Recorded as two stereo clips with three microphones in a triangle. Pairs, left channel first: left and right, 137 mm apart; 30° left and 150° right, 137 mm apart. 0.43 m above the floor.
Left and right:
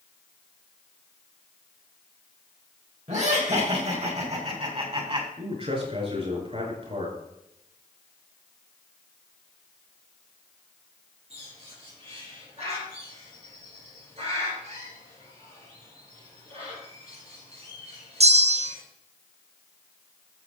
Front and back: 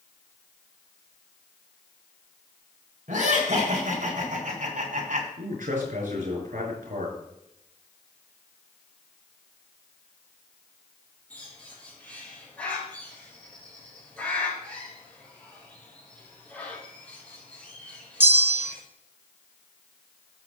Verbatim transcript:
Ooh, trespassers in a private park.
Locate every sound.
3.1 s laughter: 125° right, 5.5 m; by 5.3 s 140° right, 3.5 m
5.4 s a man speaking: 135° right, 5.5 m
11.3 s a bird: 50° right, 5 m
18.2 s a bell: 80° right, 0.6 m